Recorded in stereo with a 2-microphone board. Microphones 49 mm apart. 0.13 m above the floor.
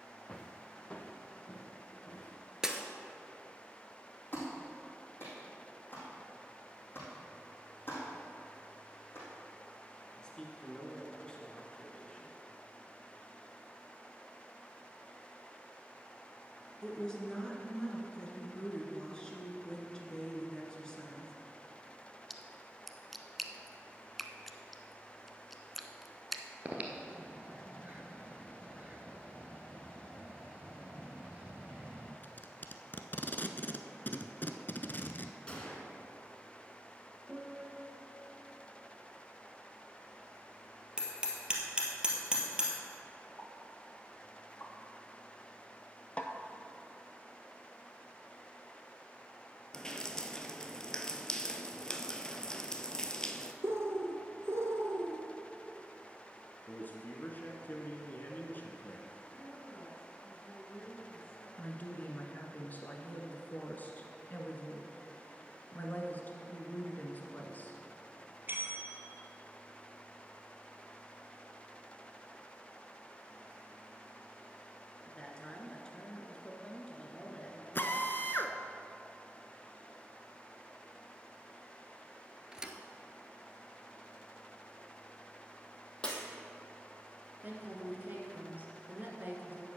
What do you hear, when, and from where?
0.3 s footsteps: 15° left (ahead or behind), 0.8 m; by 2.3 s 25° left (ahead or behind), 2.5 m
2.6 s breaking glass: 10° right (ahead or behind), 0.9 m
4.3 s a clap: 40° left (ahead or behind), 4 m
10.2 s a man speaking: 20° left (ahead or behind), 1.4 m
16.8 s a woman speaking: 15° left (ahead or behind), 1.5 m
22.3 s a splash: centre (ahead or behind), 0.7 m
26.6 s breathing: 25° right (ahead or behind), 1.2 m
32.2 s tape being pulled: 40° left (ahead or behind), 0.6 m
35.5 s a gunshot: 20° left (ahead or behind), 1.5 m
37.3 s a piano: 25° right (ahead or behind), 3 m
41.0 s hammering: 15° right (ahead or behind), 1.9 m
43.4 s a pop: 40° left (ahead or behind), 4 m
46.2 s a snare drum: 25° left (ahead or behind), 0.8 m
49.7 s dripping: 10° left (ahead or behind), 0.6 m
53.6 s a bird: 55° right (ahead or behind), 0.8 m
56.7 s a man speaking: 35° left (ahead or behind), 1.3 m
59.3 s a woman speaking: 40° left (ahead or behind), 3 m
61.6 s a woman speaking: 35° left (ahead or behind), 1.2 m
68.5 s a bell: 40° right (ahead or behind), 1.0 m
75.1 s a man speaking: 20° left (ahead or behind), 1.6 m
77.8 s a drill: 40° left (ahead or behind), 0.7 m
82.5 s a thud: 15° right (ahead or behind), 0.8 m
86.0 s breaking glass: 15° left (ahead or behind), 1.9 m
87.4 s a woman speaking: 40° right (ahead or behind), 1.5 m